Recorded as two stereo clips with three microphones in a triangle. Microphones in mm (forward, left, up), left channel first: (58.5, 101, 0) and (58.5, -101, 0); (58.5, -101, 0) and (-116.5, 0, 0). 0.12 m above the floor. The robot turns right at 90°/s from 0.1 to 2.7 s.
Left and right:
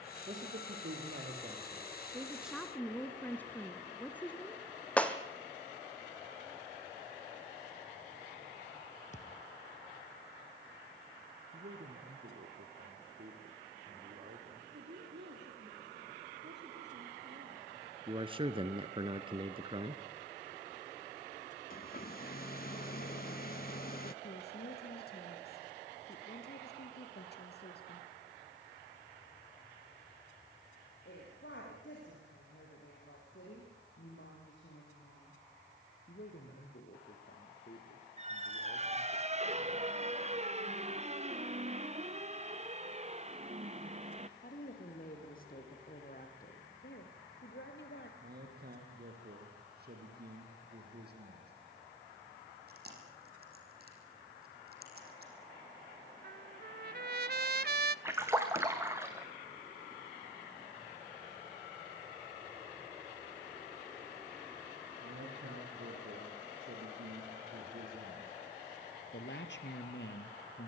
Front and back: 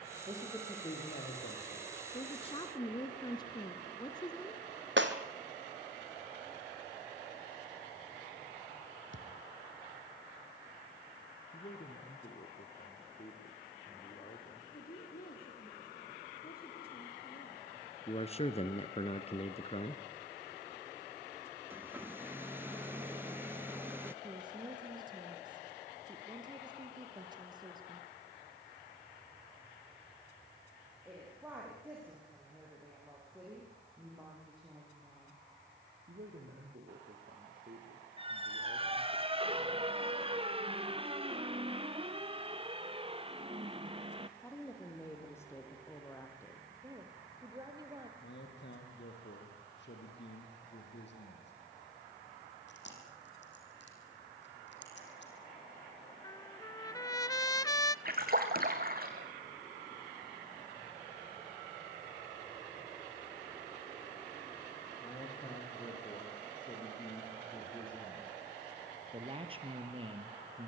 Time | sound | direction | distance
0.3 | a man speaking | 150° right | 5 m
2.1 | a woman speaking | 35° right | 1.5 m
5.0 | breaking glass | 175° left | 2 m
9.1 | a thud | 140° left | 2 m
11.5 | a man speaking | 70° right | 2.5 m
14.7 | a woman speaking | 65° right | 3.5 m
18.1 | a man speaking | 50° right | 1.3 m
21.7 | a hair dryer | 75° left | 0.5 m
24.2 | a woman speaking | 85° left | 2.5 m
31.1 | a woman speaking | 70° left | 7.5 m
36.1 | a man speaking | 115° left | 4 m
38.2 | a squeak | 145° right | 1.4 m
44.4 | a woman speaking | 45° left | 5 m
46.8 | a woman speaking | 80° left | 3.5 m
48.2 | a man speaking | 55° right | 5.5 m
52.7 | chewing | 55° right | 6 m
56.2 | a trumpet | 100° right | 0.6 m
58.0 | a splash | 165° right | 3 m
65.0 | a man speaking | 95° right | 7.5 m
69.1 | a man speaking | 90° left | 2.5 m